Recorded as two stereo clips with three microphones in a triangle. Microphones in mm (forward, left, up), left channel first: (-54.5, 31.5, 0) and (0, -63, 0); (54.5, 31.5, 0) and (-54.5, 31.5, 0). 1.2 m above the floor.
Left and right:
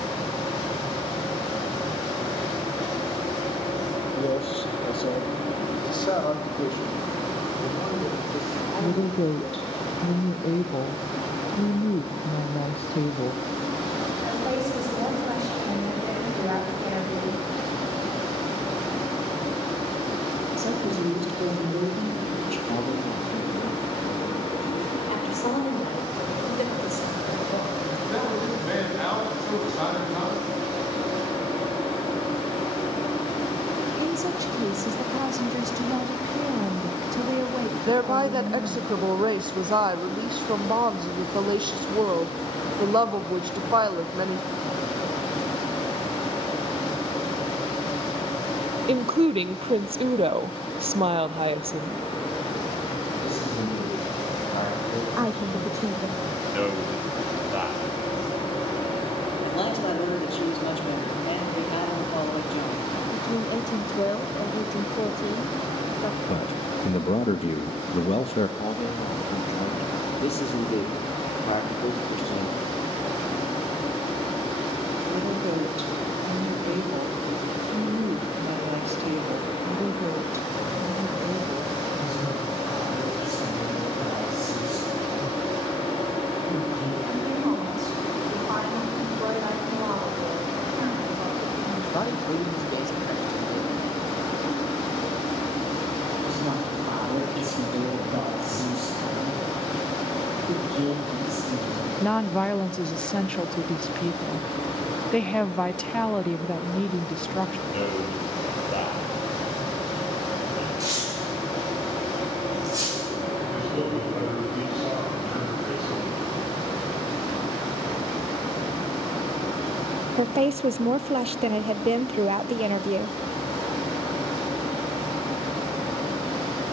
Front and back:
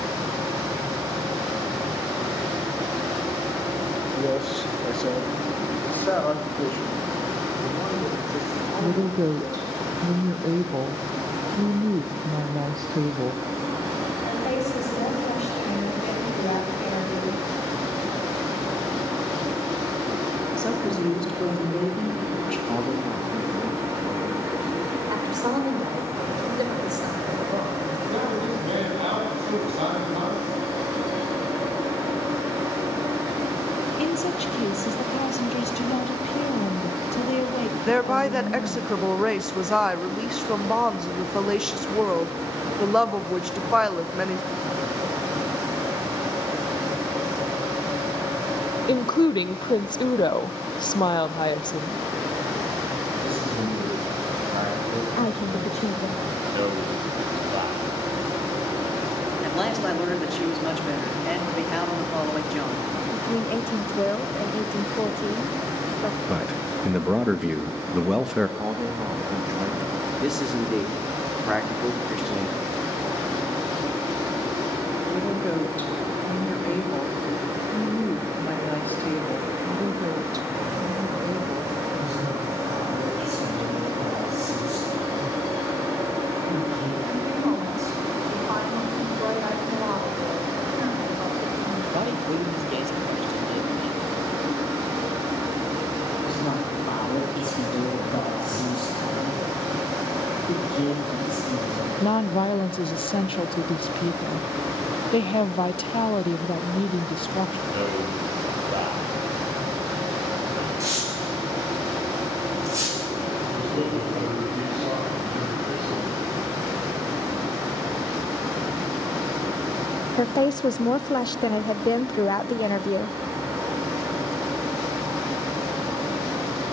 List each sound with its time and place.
4.2 s a man speaking: 100° left, 1.6 m; by 9.8 s 60° left, 4.5 m
8.8 s a woman speaking: 125° left, 0.9 m
14.2 s a woman speaking: 5° right, 8.5 m
20.6 s a woman speaking: 80° right, 3 m
22.7 s a man speaking: 100° left, 2.5 m
25.1 s a woman speaking: 130° left, 4 m
28.1 s a man speaking: 150° right, 7.5 m
34.0 s a woman speaking: 5° right, 1.3 m
37.9 s a woman speaking: 95° right, 0.8 m
48.9 s a woman speaking: 40° right, 0.7 m
53.2 s a man speaking: 145° left, 6.5 m
55.2 s a woman speaking: straight ahead, 0.9 m
56.5 s a man speaking: 135° right, 3 m
59.4 s a man speaking: 90° left, 3.5 m
63.1 s a woman speaking: 70° left, 1.0 m
66.3 s a man speaking: 95° left, 1.1 m
68.6 s a man speaking: 120° left, 1.9 m
70.2 s a man speaking: 95° left, 2.5 m
75.1 s a woman speaking: 75° right, 2.5 m
79.6 s a woman speaking: 125° right, 1.4 m
82.0 s a man speaking: 155° right, 10 m
87.0 s a woman speaking: 115° right, 5 m
91.9 s a man speaking: 175° left, 1.7 m
96.2 s a man speaking: 40° right, 3 m
102.0 s a woman speaking: 40° left, 0.7 m
107.7 s a man speaking: 140° left, 5.5 m
110.8 s tearing paper: 120° right, 9 m
113.5 s a man speaking: 145° right, 8.5 m
120.2 s a woman speaking: 45° right, 0.5 m